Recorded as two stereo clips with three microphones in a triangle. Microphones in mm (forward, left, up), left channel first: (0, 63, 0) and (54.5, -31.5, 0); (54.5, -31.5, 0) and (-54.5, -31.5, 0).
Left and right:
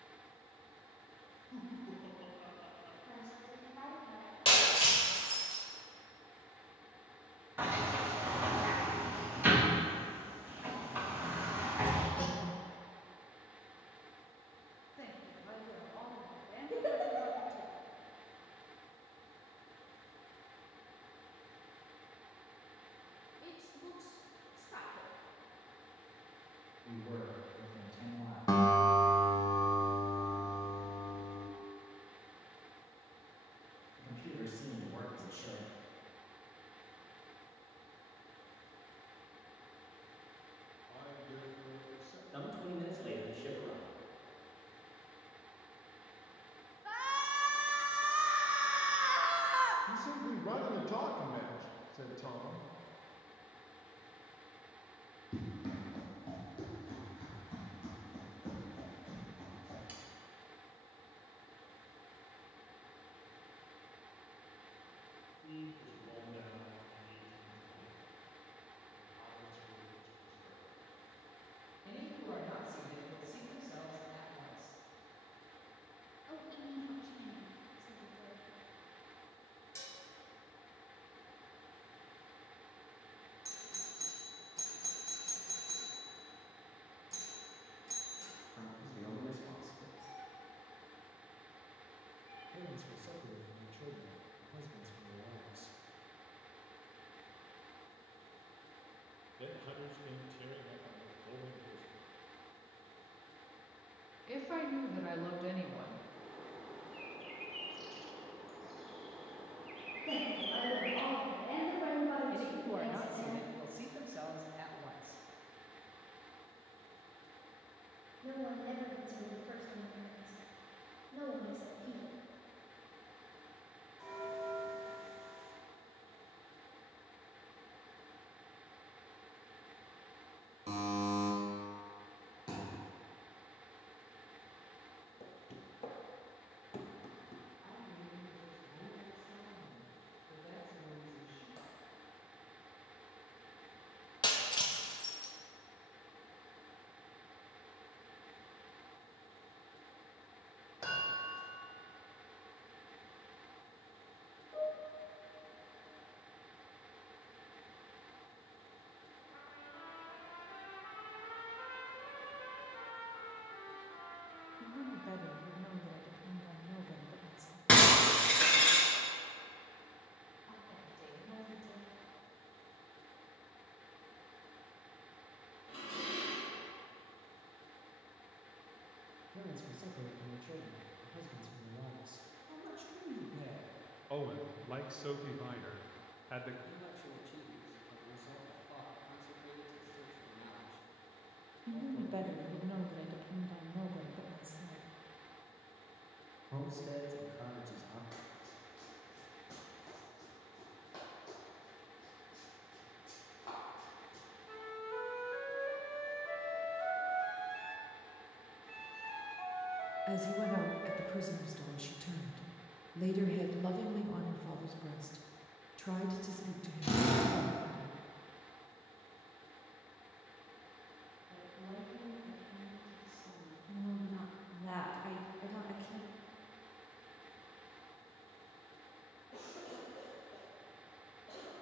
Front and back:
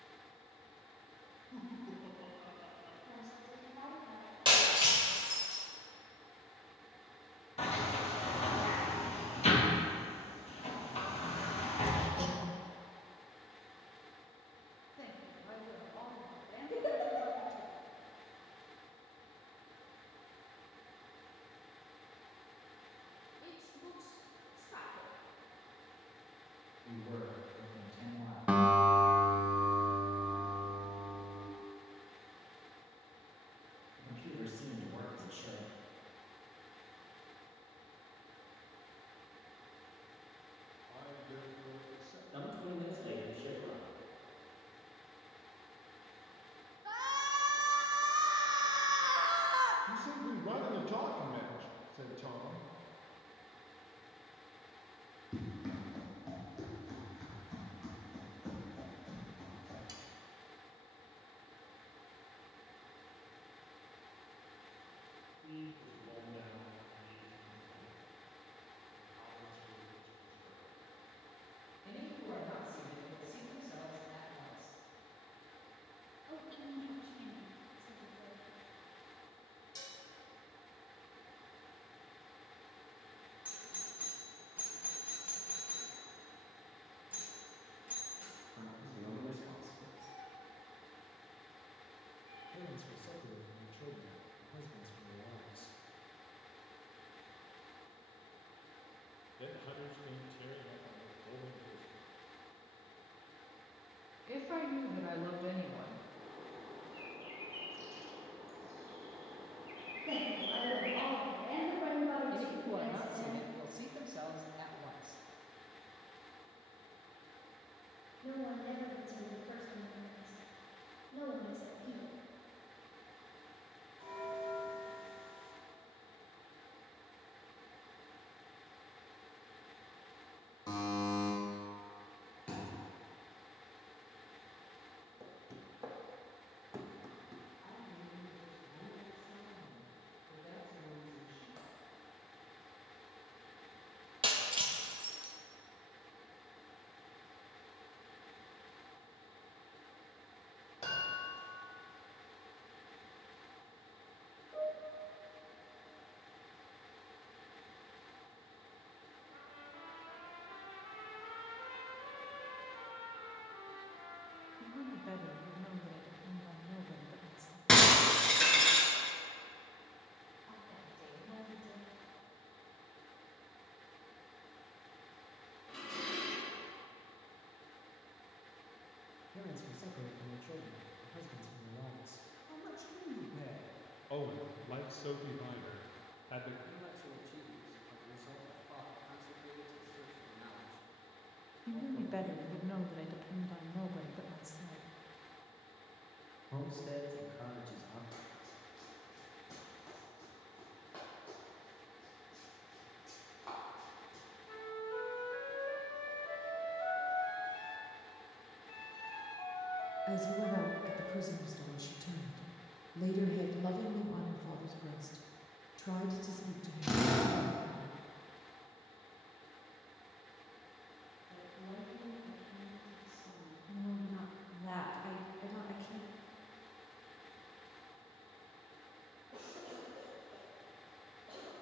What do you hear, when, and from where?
1.5 s laughter: 70° left, 1.2 m; by 3.0 s 150° left, 1.6 m
3.0 s a woman speaking: 170° right, 2 m
4.5 s breaking glass: 145° left, 1.6 m
7.6 s a sliding door: 10° left, 0.8 m
11.8 s hammering: 165° right, 0.7 m
15.0 s a woman speaking: 55° left, 1.0 m
16.7 s a giggle: 5° left, 2.5 m
23.4 s a woman speaking: 60° left, 0.6 m
26.8 s a man speaking: 160° left, 2.5 m
28.5 s a guitar: 115° left, 0.5 m
34.0 s a man speaking: 175° right, 1.3 m
40.9 s a man speaking: 125° left, 1.1 m
42.3 s a man speaking: 150° right, 1.8 m
46.9 s a shout: 135° right, 0.6 m
49.9 s a man speaking: 175° left, 0.8 m
55.3 s running footsteps: 95° left, 1.8 m; by 59.8 s 90° left, 4 m
59.9 s sawing: 135° right, 0.6 m
65.4 s a man speaking: 145° left, 1.5 m
71.8 s a woman speaking: 70° left, 1.5 m
76.3 s a woman speaking: 170° left, 1.1 m
79.8 s dishes clattering: 55° left, 0.8 m
83.5 s a doorbell: 105° right, 0.7 m
88.6 s a man speaking: straight behind, 1.0 m
90.0 s a cat meowing: straight behind, 2 m
92.5 s a man speaking: 35° right, 0.7 m
99.4 s a man speaking: 35° right, 0.7 m
104.3 s a woman speaking: 150° right, 0.6 m
106.2 s a bird: 150° right, 0.7 m
110.1 s a woman speaking: 130° left, 1.3 m
112.3 s a woman speaking: 130° right, 0.6 m
118.2 s a woman speaking: 10° right, 2 m
124.0 s a bell: 145° right, 1.2 m
130.7 s a buzzer: 55° right, 1.3 m
132.5 s a thud: 75° left, 2.5 m
135.2 s knocking: 120° left, 0.6 m
137.6 s a woman speaking: 65° left, 1.4 m
141.6 s a dropped coin: 135° left, 1.6 m
144.2 s breaking glass: 155° left, 0.5 m
150.8 s a chime: 5° right, 1.5 m
154.5 s a piano: 85° left, 2 m
159.3 s a trumpet: 175° right, 1.1 m
164.6 s a woman speaking: 85° left, 0.5 m
167.7 s breaking glass: 70° left, 1.1 m
170.5 s a woman speaking: 105° left, 2.5 m
175.7 s dishes clattering: 90° left, 1.3 m
179.3 s a man speaking: 60° right, 0.8 m
182.5 s a man speaking: 60° right, 0.9 m
184.1 s a man speaking: 20° left, 0.6 m
186.6 s a man speaking: 120° left, 0.9 m
191.7 s a woman speaking: 90° right, 0.5 m
196.5 s a man speaking: 65° right, 0.8 m
198.1 s running footsteps: 40° left, 2.5 m; by 204.2 s 95° left, 4 m
204.5 s a flute: 35° left, 0.8 m
210.1 s a woman speaking: 40° left, 0.7 m
216.8 s a drill: 95° left, 0.8 m
221.3 s a woman speaking: 20° right, 2 m
223.7 s a woman speaking: 55° left, 1.0 m
229.3 s a cough: 140° left, 0.9 m